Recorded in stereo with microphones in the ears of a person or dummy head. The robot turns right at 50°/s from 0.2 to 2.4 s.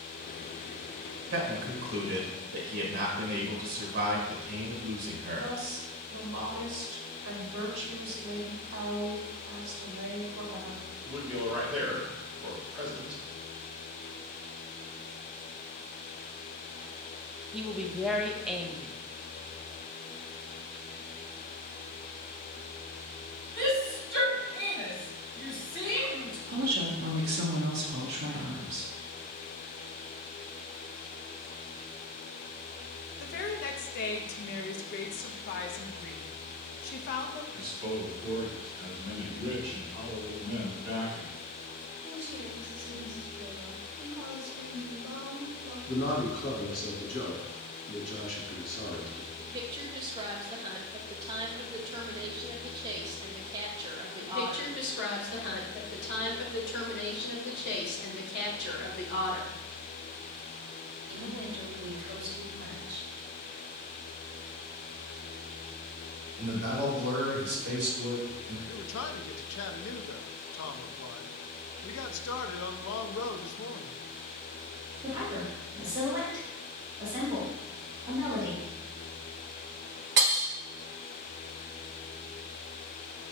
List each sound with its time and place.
1.3 s a man speaking: 135° right, 1.0 m; by 5.5 s 80° right, 1.0 m
5.4 s a woman speaking: 80° right, 1.5 m
11.1 s a man speaking: 5° right (ahead or behind), 1.6 m
17.5 s a woman speaking: 5° right (ahead or behind), 0.7 m
23.6 s a shout: 25° left (ahead or behind), 2.5 m
26.5 s a woman speaking: 60° right (ahead or behind), 0.9 m
33.2 s a woman speaking: 50° left (ahead or behind), 0.6 m
37.5 s a man speaking: 20° right (ahead or behind), 2.5 m
42.0 s a woman speaking: 10° right (ahead or behind), 1.9 m
45.9 s a man speaking: 50° left (ahead or behind), 2.0 m
49.4 s a woman speaking: 20° right (ahead or behind), 0.7 m
54.2 s a woman speaking: 50° left (ahead or behind), 1.5 m
61.1 s a woman speaking: 60° right (ahead or behind), 1.5 m
66.4 s a man speaking: 55° right (ahead or behind), 1.7 m
68.7 s a man speaking: 85° left, 0.6 m
75.0 s a woman speaking: 20° right (ahead or behind), 1.1 m
80.2 s breaking glass: 55° right (ahead or behind), 1.3 m